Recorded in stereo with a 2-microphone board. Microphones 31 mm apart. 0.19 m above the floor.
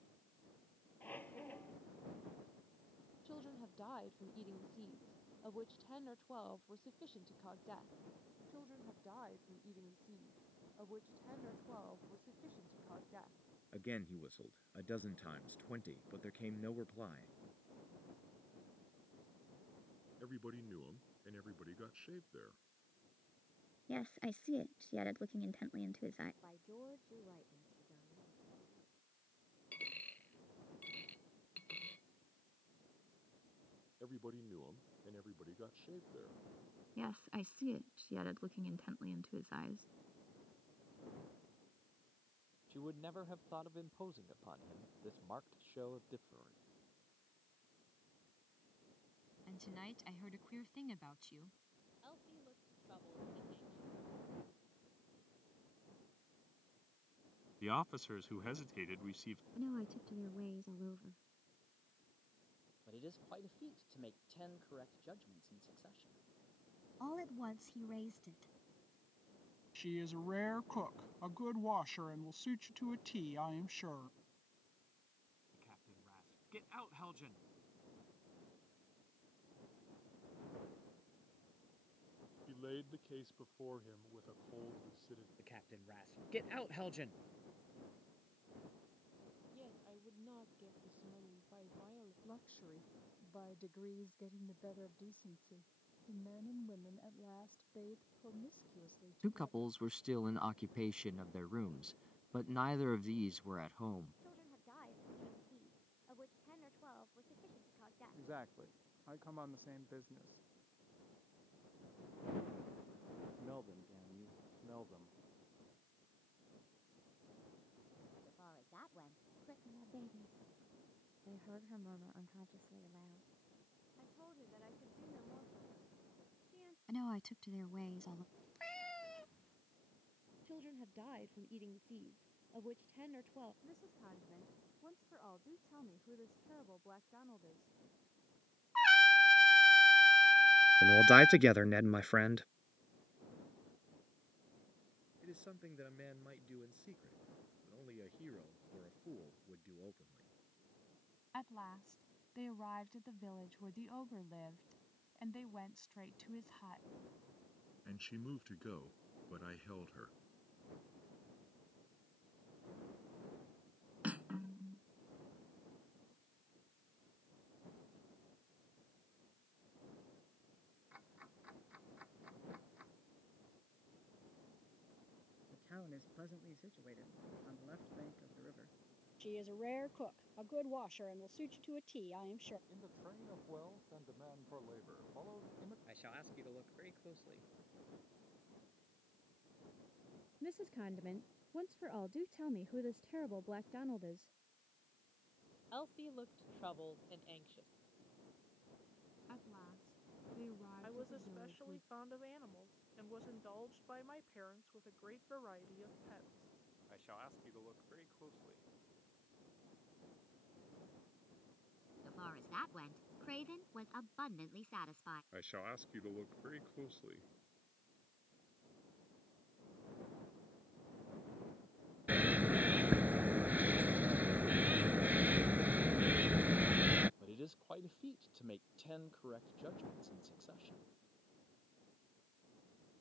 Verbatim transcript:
Children have died from eating the seeds, of which ten or twelve were sufficient to cause death. Children have died from eating the seeds, of which ten or twelve were sufficient to cause death. Again he whistled, a dozen times, twenty, but there came no reply. Everybody knew him, and everybody got shaved there. Yes, I see it, she added, looking intently into his eye. By George, you're right, Mister Johnson. Everybody knew him, and everybody got shaved there. Yes, I see it, she added, looking intently into his eyes. She would never have thought of imposing upon him this marked show of difference. And tonight I heard a queer thing about you. Elsie looked troubled and anxious. The officers who hesitated received... I know I took to their ways all over. But it is quite a feat to make ten correct judgments in succession. All at once he raised it. She is a rare cook, a good washer, and will suit you to a T, I am sure. The captain rasped. Get out, Helgen! He laid the case before him with a cold lucidity. The captain rasped. Get out, Helgen! Yet I would not get this money by violent luxury, by degrees getting the better of decency. The men and women at last bathed promiscuously. Two couples were still in occupation of their rooms, but neither of these were at home. Children have died from eating seeds, of which ten or twelve were sufficient to cause death. Exactly. I come on the same business. Smell them, damn you. Smell them. As far as that went, quicken my baby. They heard her murmur unconsciously aloud. I told her that I could do no more for her. I know I took to their ways all of... Children have died from eating the seeds, of which ten or twelve... Missus Condiment, once for all, do tell me who this terrible Black Donald is. And we'll die together, Ned, my friend. It is something that a man might do in secret, but only a hero or a fool would do openly. At last, they arrived at the village where the ogre lived, and they went straight to his hut. And she moved to go, but I held her. The town is pleasantly situated, on the left bank of the river. She is a rare cook, a good washer, and will suit you to a T, I am sure. In the train of wealth and demand for labor, followed in the... I shall ask you to look very closely. Missus Condiment, once for all, do tell me who this terrible Black Donald is. Elsie looked troubled and anxious. At last, they arrived. I was especially fond of animals, and was indulged by my parents with a great variety of pets. I shall ask you to look very closely. As far as that went, Craven was abundantly satisfied. I shall ask you to look very closely. But it is quite a feat to make ten correct judgments in succession.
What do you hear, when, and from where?
1.0 s a squeak: 70° left (ahead or behind)
3.2 s a woman speaking: 30° left (ahead or behind)
8.5 s a woman speaking: 60° right (ahead or behind)
13.7 s a man speaking: 65° left (ahead or behind)
20.2 s a man speaking: 30° right (ahead or behind)
23.9 s a woman speaking: 35° left (ahead or behind)
26.4 s a woman speaking: 25° left (ahead or behind)
29.7 s a dropped coin: 60° left (ahead or behind)
34.0 s a man speaking: 45° right (ahead or behind)
37.0 s a woman speaking: 50° right (ahead or behind)
42.7 s a man speaking: 70° right (ahead or behind)
49.5 s a woman speaking: 20° left (ahead or behind)
52.0 s a woman speaking: 30° right (ahead or behind)
57.6 s a man speaking: 10° right (ahead or behind)
59.5 s a woman speaking: 35° right (ahead or behind)
62.9 s a man speaking: 30° left (ahead or behind)
67.0 s a woman speaking: centre (ahead or behind)
69.8 s a woman speaking: centre (ahead or behind)
75.5 s a man speaking: 40° right (ahead or behind)
82.5 s a man speaking: 5° right (ahead or behind)
85.4 s a man speaking: 20° left (ahead or behind)
89.5 s a woman speaking: 55° right (ahead or behind)
92.2 s a woman speaking: 50° left (ahead or behind)
99.2 s a man speaking: 30° right (ahead or behind)
104.2 s a woman speaking: 35° left (ahead or behind)
108.1 s a woman speaking: 80° right
113.3 s a man speaking: 85° right
118.2 s a woman speaking: 80° left
119.7 s a woman speaking: 80° right
124.0 s a woman speaking: 10° right (ahead or behind)
126.9 s a woman speaking: 20° left (ahead or behind)
128.3 s a cat meowing: 20° left (ahead or behind)
130.4 s a woman speaking: 65° right (ahead or behind)
133.6 s a woman speaking: 15° left (ahead or behind)
138.8 s a trumpet: 15° left (ahead or behind)
140.8 s a man speaking: 10° right (ahead or behind)
145.2 s a man speaking: 35° right (ahead or behind)
151.3 s a woman speaking: 20° left (ahead or behind)
157.8 s a man speaking: 15° left (ahead or behind)
164.0 s cutlery clinking: 60° right (ahead or behind)
170.9 s ticking: 50° right (ahead or behind)
175.5 s a man speaking: 45° right (ahead or behind)
179.2 s a woman speaking: 15° left (ahead or behind)
182.7 s a man speaking: 80° right
185.9 s a man speaking: 50° right (ahead or behind)
190.4 s a woman speaking: 35° right (ahead or behind)
195.7 s a woman speaking: 50° left (ahead or behind)
199.3 s a woman speaking: 35° left (ahead or behind)
200.8 s a woman speaking: centre (ahead or behind)
206.9 s a man speaking: 25° right (ahead or behind)
212.0 s a woman speaking: 40° left (ahead or behind)
215.3 s a man speaking: 40° right (ahead or behind)
222.1 s a bird: 70° right (ahead or behind)
227.2 s a man speaking: 15° right (ahead or behind)